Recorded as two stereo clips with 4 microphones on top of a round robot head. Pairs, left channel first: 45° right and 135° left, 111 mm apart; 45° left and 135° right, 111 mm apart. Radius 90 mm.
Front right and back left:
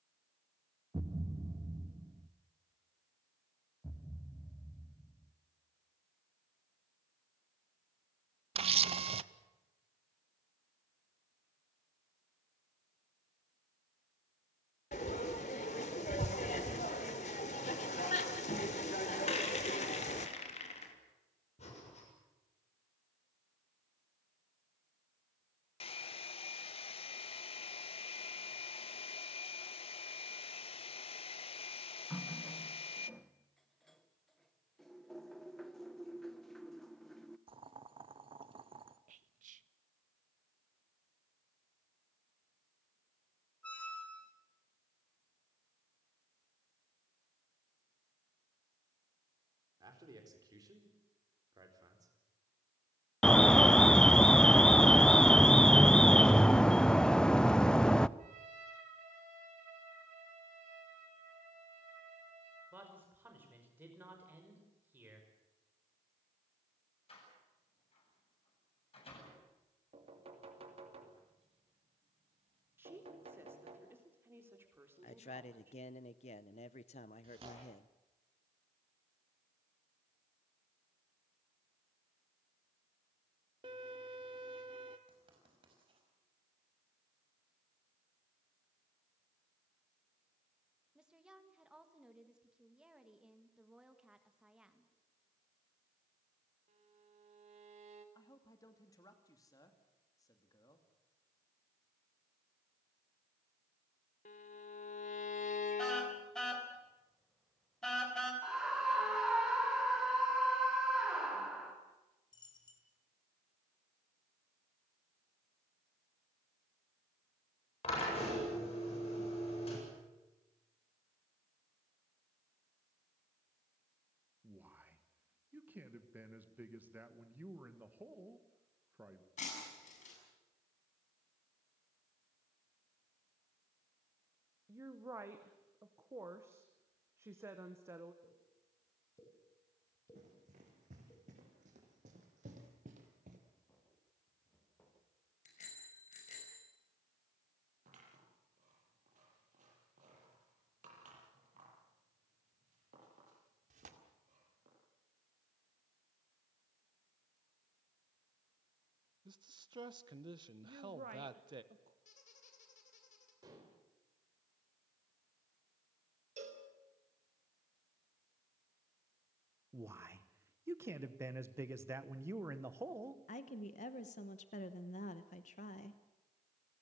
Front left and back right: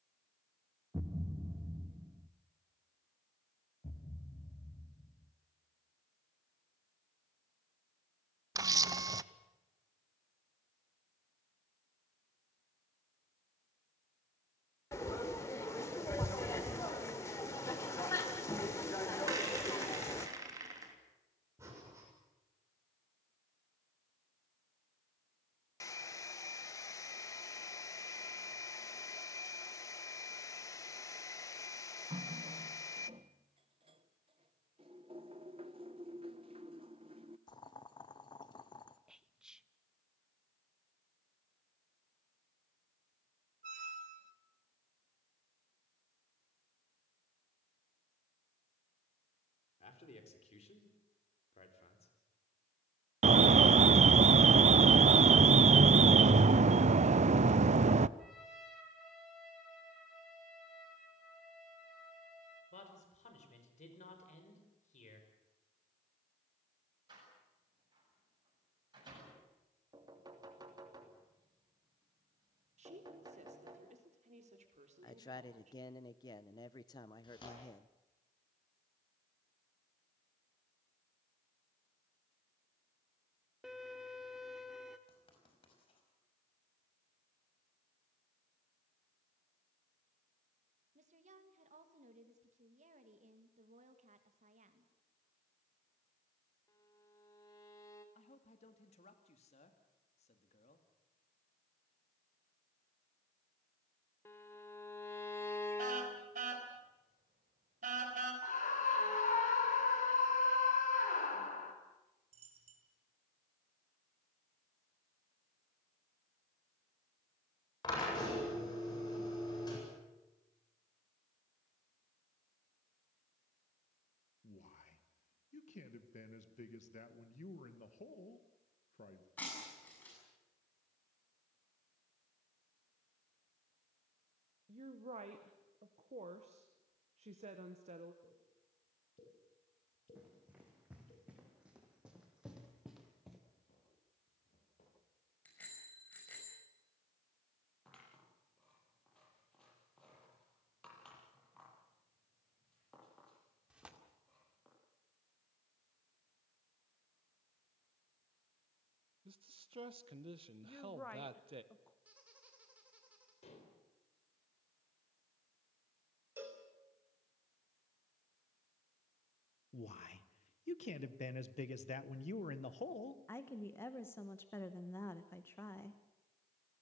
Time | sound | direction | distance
0.9 | a thud | 170° left | 0.9 m
3.8 | a thud | 25° left | 1.5 m
8.6 | a camera shutter | 165° left | 0.8 m
14.9 | frying | 20° right | 1.7 m
19.3 | a rattle | 70° right | 3 m
21.6 | breathing | 65° right | 7 m
25.8 | a hair dryer | 15° right | 0.7 m
32.1 | a running tap | 130° right | 0.5 m
37.5 | boiling | 95° left | 1.0 m
39.1 | whispering | 140° left | 0.6 m
43.6 | a squeak | 125° right | 1.2 m
49.8 | a man speaking | 75° left | 4 m
53.2 | an alarm | 130° right | 0.6 m
58.2 | a trumpet | 135° left | 8 m
62.7 | a man speaking | 60° left | 5.5 m
67.1 | a door slam | 80° right | 8.5 m
69.9 | knocking | 170° left | 3 m
72.8 | a woman speaking | 155° right | 3.5 m
75.0 | a man speaking | 10° right | 0.7 m
77.2 | tearing paper | 95° left | 9 m
83.6 | a violin | 140° left | 1.1 m
85.1 | writing | 90° left | 5 m
91.0 | a woman speaking | 140° right | 2.5 m
96.7 | a violin | 110° left | 2 m
98.2 | a man speaking | 15° left | 2.5 m
104.2 | a violin | 25° right | 0.8 m
105.8 | a car horn | 130° right | 4 m
108.4 | a scream | 50° left | 3.5 m
112.3 | a dropped coin | 95° right | 5 m
117.8 | a drill | 10° right | 8.5 m
124.4 | a man speaking | 60° left | 1.5 m
129.4 | breaking glass | 30° right | 7.5 m
134.7 | a woman speaking | 160° right | 1.4 m
138.2 | a pop | 20° left | 5 m
140.2 | running footsteps | 150° left | 6 m
143.5 | footsteps | 25° left | 8.5 m
145.4 | a bicycle bell | 30° right | 6 m
147.8 | scissors | 130° left | 7 m
153.7 | tearing paper | 145° left | 1.9 m
159.2 | a man speaking | 175° right | 1.1 m
160.6 | a woman speaking | 125° left | 1.2 m
162.1 | a squeak | 55° right | 3.5 m
163.4 | dishes clattering | 75° left | 4 m
166.4 | a cowbell | 155° left | 3.5 m
169.7 | a man speaking | 65° left | 1.2 m
173.3 | a woman speaking | 25° right | 1.2 m